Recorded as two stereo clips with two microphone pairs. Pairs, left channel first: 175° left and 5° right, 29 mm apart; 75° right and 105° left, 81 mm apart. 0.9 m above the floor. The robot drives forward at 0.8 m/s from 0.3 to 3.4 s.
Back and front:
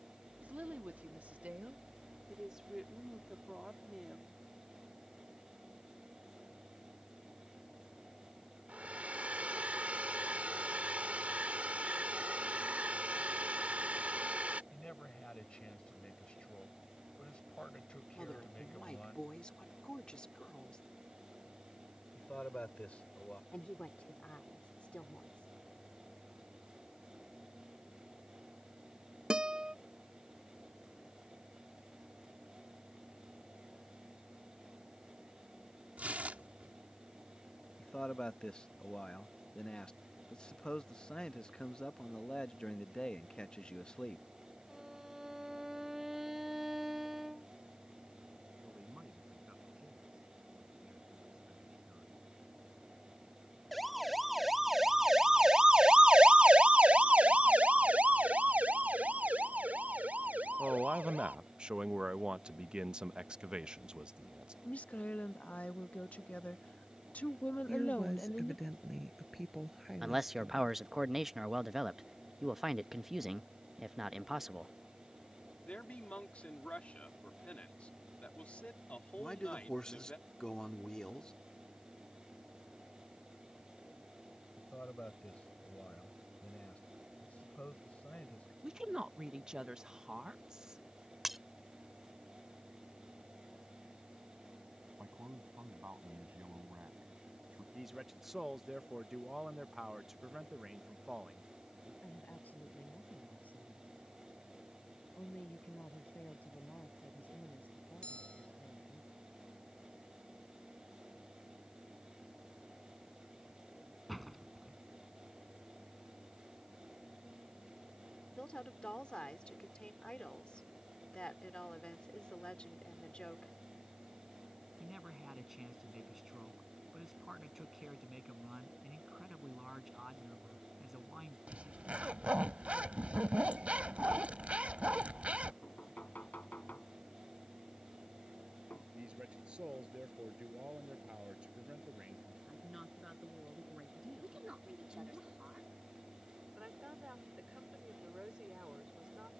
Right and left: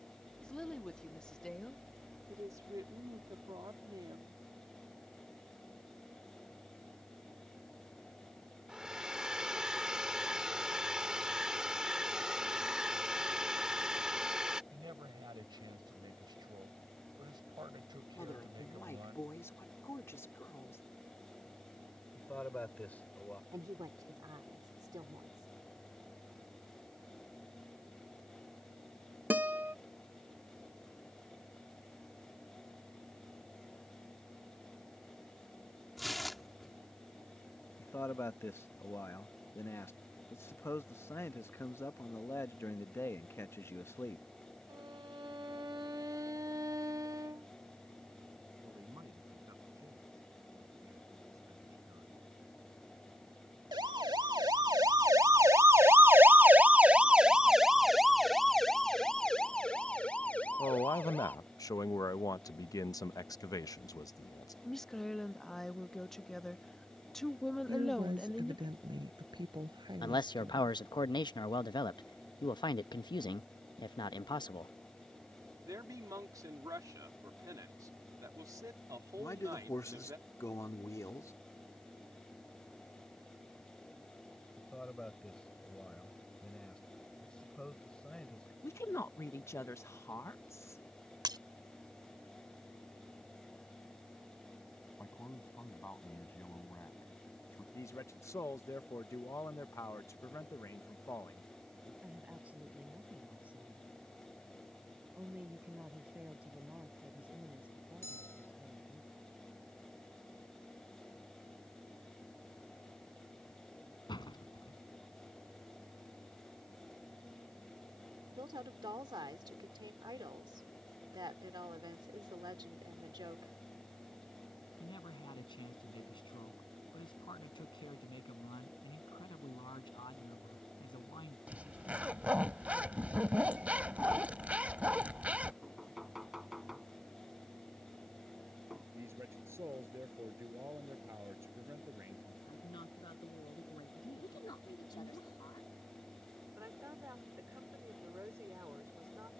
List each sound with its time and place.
0.4 s a woman speaking: straight ahead; by 1.8 s 5° left
2.3 s a woman speaking: 55° left; by 4.4 s 75° left
8.7 s a hair dryer: 20° left
14.7 s a man speaking: 125° left
18.1 s a woman speaking: 130° right
22.1 s a man speaking: 145° right
23.5 s a woman speaking: 135° left
29.3 s a guitar: 45° left
36.0 s tearing paper: 15° left
37.8 s a man speaking: 130° right
44.7 s a violin: 70° left
48.6 s a man speaking: 55° left
53.7 s a siren: 85° left; by 61.4 s 5° right
60.6 s a man speaking: 50° right
64.6 s a woman speaking: 160° right
67.7 s a woman speaking: 80° left
70.0 s a man speaking: 85° right
75.6 s a man speaking: 140° left
79.2 s a man speaking: 125° right
84.6 s a man speaking: 155° right
88.6 s a woman speaking: 50° right
91.2 s breaking glass: 75° left
95.0 s a man speaking: 15° right
97.7 s a man speaking: 80° right
102.0 s a woman speaking: 175° left
108.0 s a bell: 135° right
114.1 s a door slam: 100° right
118.3 s a woman speaking: 125° left
124.8 s a man speaking: 85° right
131.5 s a zipper: 30° left
135.6 s knocking: 175° right
138.9 s a man speaking: 45° left
142.4 s a woman speaking: 90° right
144.2 s a woman speaking: 55° right
146.6 s a woman speaking: 45° left